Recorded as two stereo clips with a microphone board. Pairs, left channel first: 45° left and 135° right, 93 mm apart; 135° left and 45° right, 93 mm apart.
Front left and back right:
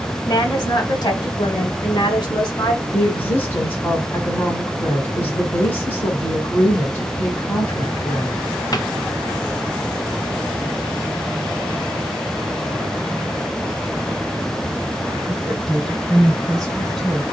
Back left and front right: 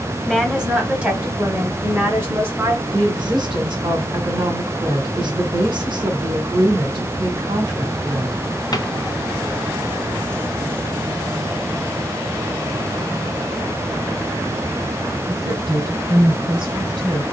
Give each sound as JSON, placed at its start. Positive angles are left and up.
{"t": 0.2, "sound": "a woman speaking", "azimuth_deg": 45, "distance_m": 1.6}
{"t": 2.9, "sound": "a woman speaking", "azimuth_deg": -25, "distance_m": 2.5}
{"t": 8.7, "sound": "a cupboard door", "azimuth_deg": 90, "distance_m": 0.7}
{"t": 15.3, "sound": "a woman speaking", "azimuth_deg": -40, "distance_m": 3.0}